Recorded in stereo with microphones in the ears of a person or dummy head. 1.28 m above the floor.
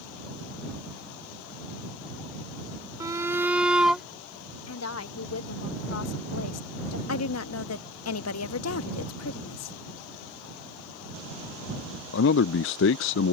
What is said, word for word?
And I, who with him on the cross of place, I do not know that anybody ever doubted its prettiness. Another beefsteak similar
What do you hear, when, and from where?
3.0 s a shout: 15° right (ahead or behind); by 4.0 s centre (ahead or behind)
4.7 s a woman speaking: 75° left (ahead or behind)
7.1 s a woman speaking: 80° left
12.1 s a man speaking: 70° left (ahead or behind)